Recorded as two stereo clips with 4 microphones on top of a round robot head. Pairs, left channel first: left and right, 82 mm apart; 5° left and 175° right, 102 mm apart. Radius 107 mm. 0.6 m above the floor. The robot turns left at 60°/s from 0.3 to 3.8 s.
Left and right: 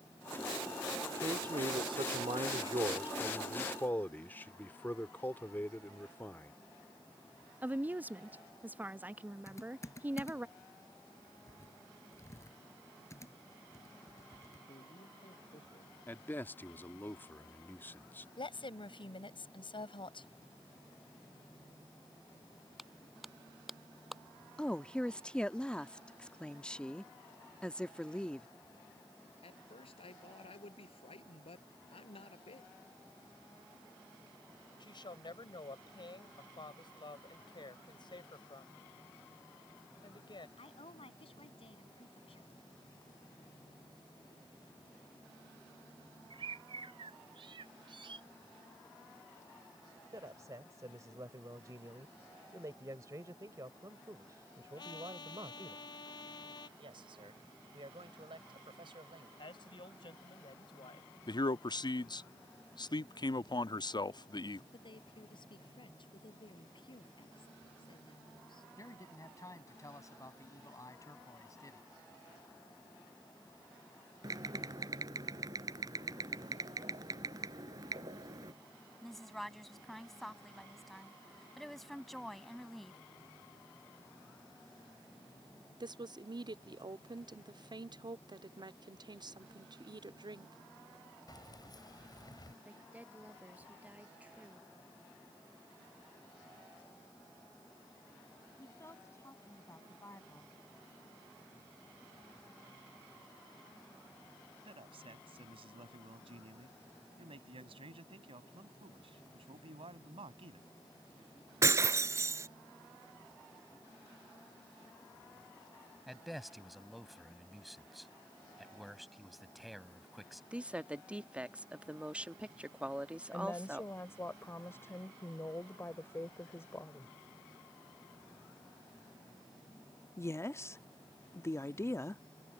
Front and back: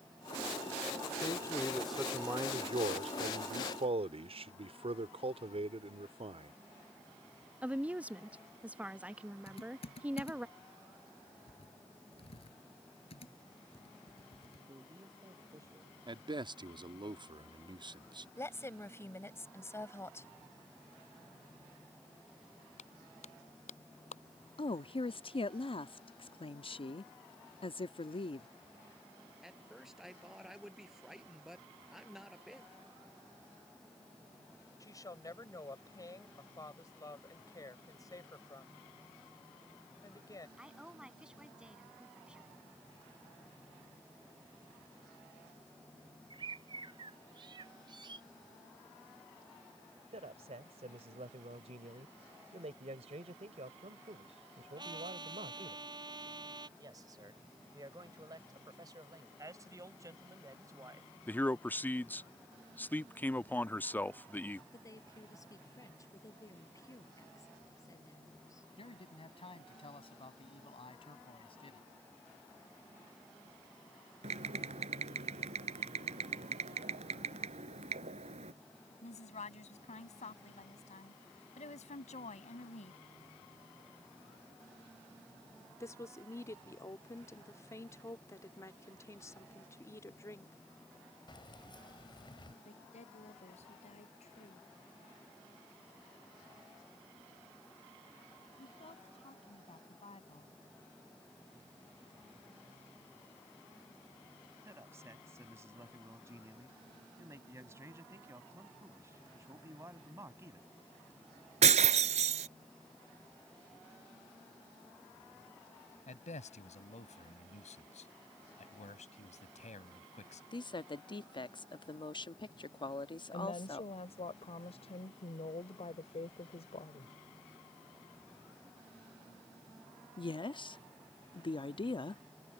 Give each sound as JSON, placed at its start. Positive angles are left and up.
{"t": 1.1, "sound": "a man speaking", "azimuth_deg": -40}
{"t": 7.6, "sound": "a woman speaking", "azimuth_deg": -120}
{"t": 9.5, "sound": "typing on a keyboard", "azimuth_deg": 35}
{"t": 14.7, "sound": "a man speaking", "azimuth_deg": 120}
{"t": 16.1, "sound": "a man speaking", "azimuth_deg": 150}
{"t": 18.4, "sound": "a woman speaking", "azimuth_deg": 70}
{"t": 22.8, "sound": "a clap", "azimuth_deg": -5}
{"t": 24.6, "sound": "a woman speaking", "azimuth_deg": 10}
{"t": 29.4, "sound": "a man speaking", "azimuth_deg": 100}
{"t": 34.8, "sound": "a woman speaking", "azimuth_deg": 60}
{"t": 40.6, "sound": "a woman speaking", "azimuth_deg": 100}
{"t": 46.3, "sound": "a bird", "azimuth_deg": -125}
{"t": 50.1, "sound": "a man speaking", "azimuth_deg": -150}
{"t": 54.8, "sound": "a trumpet", "azimuth_deg": 135}
{"t": 56.8, "sound": "a man speaking", "azimuth_deg": -120}
{"t": 59.4, "sound": "a man speaking", "azimuth_deg": 125}
{"t": 61.3, "sound": "a man speaking", "azimuth_deg": 75}
{"t": 64.7, "sound": "a woman speaking", "azimuth_deg": 65}
{"t": 68.8, "sound": "a man speaking", "azimuth_deg": 40}
{"t": 74.2, "sound": "typing on a keyboard", "azimuth_deg": -145}
{"t": 79.0, "sound": "a woman speaking", "azimuth_deg": 0}
{"t": 85.8, "sound": "a woman speaking", "azimuth_deg": -60}
{"t": 91.3, "sound": "keys jangling", "azimuth_deg": 50}
{"t": 92.7, "sound": "a woman speaking", "azimuth_deg": -20}
{"t": 98.6, "sound": "a woman speaking", "azimuth_deg": 30}
{"t": 104.7, "sound": "a man speaking", "azimuth_deg": -110}
{"t": 111.6, "sound": "breaking glass", "azimuth_deg": -155}
{"t": 116.1, "sound": "a man speaking", "azimuth_deg": 0}
{"t": 120.5, "sound": "a woman speaking", "azimuth_deg": -15}
{"t": 123.3, "sound": "a woman speaking", "azimuth_deg": 25}
{"t": 130.2, "sound": "a woman speaking", "azimuth_deg": 35}